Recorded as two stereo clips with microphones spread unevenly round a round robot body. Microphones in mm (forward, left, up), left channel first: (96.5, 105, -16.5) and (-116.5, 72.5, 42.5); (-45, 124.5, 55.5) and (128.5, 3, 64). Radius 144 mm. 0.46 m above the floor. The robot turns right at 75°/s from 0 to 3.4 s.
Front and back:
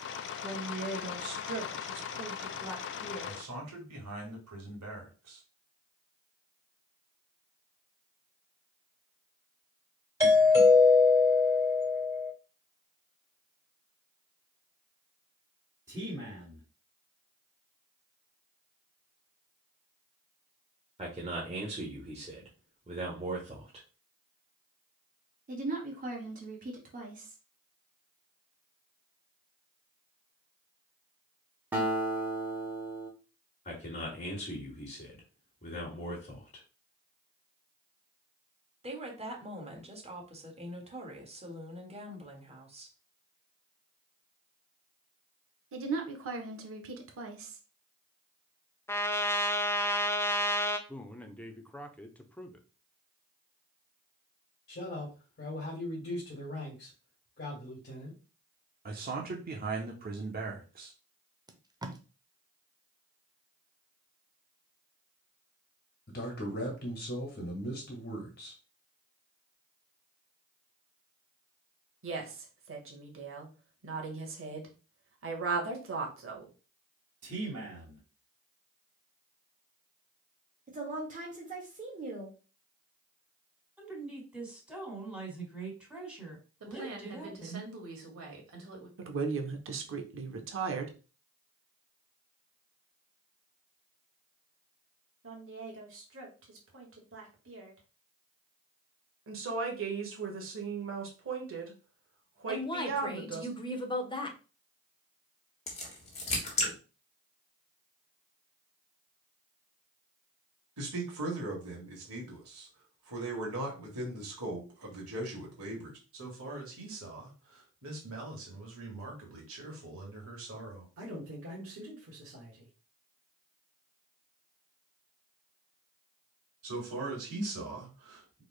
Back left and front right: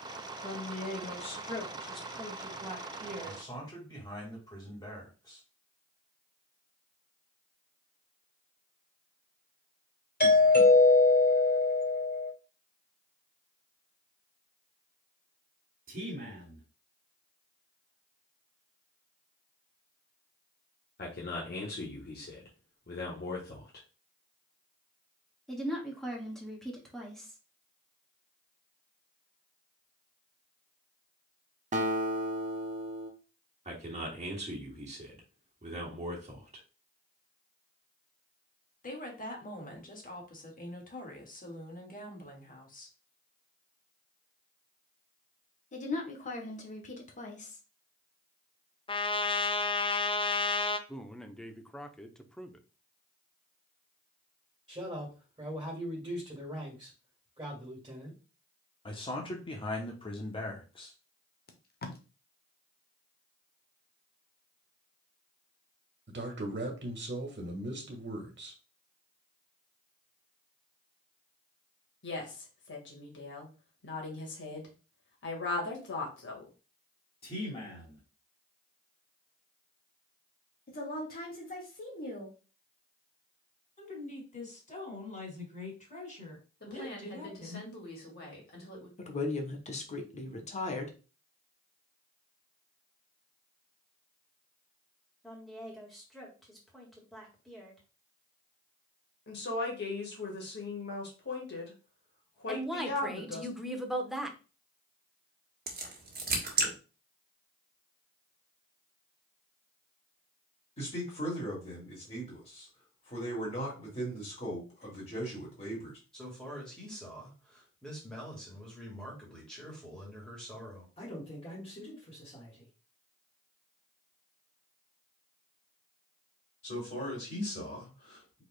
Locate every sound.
0.4 s a woman speaking: 115° left, 1.3 m; by 3.4 s 20° right, 1.3 m
3.2 s a man speaking: 155° right, 1.9 m; by 5.4 s 145° right, 1.9 m
10.2 s a doorbell: 110° left, 3.5 m
15.9 s a man speaking: 80° right, 2.5 m
21.0 s a man speaking: 125° left, 1.3 m
25.5 s a woman speaking: 135° right, 1.4 m
31.7 s a guitar: 75° right, 0.9 m
33.6 s a man speaking: 10° left, 1.7 m
38.8 s a woman speaking: 125° left, 1.7 m
45.7 s a woman speaking: 175° right, 1.1 m
48.9 s a trumpet: 80° left, 0.7 m
50.9 s a man speaking: 65° left, 0.8 m
54.7 s a man speaking: 30° left, 2 m
58.9 s a man speaking: 165° left, 0.9 m
61.5 s tape being pulled: 110° left, 0.9 m
66.1 s a man speaking: 10° right, 1.6 m
72.0 s a woman speaking: 165° left, 1.8 m
77.2 s a man speaking: 155° right, 2.5 m
80.7 s a woman speaking: 135° left, 1.7 m
83.8 s a woman speaking: 100° left, 3.5 m
86.6 s a woman speaking: straight behind, 2 m
89.0 s a woman speaking: 175° right, 1.0 m
95.2 s a woman speaking: 125° right, 1.7 m
99.3 s a woman speaking: 170° left, 1.8 m
102.5 s a woman speaking: 55° left, 1.1 m
105.7 s a crack: 15° right, 1.4 m
110.8 s a man speaking: 155° right, 2 m
116.1 s a man speaking: 130° right, 1.7 m
121.0 s a man speaking: 165° right, 1.6 m
126.6 s a man speaking: 160° right, 2.5 m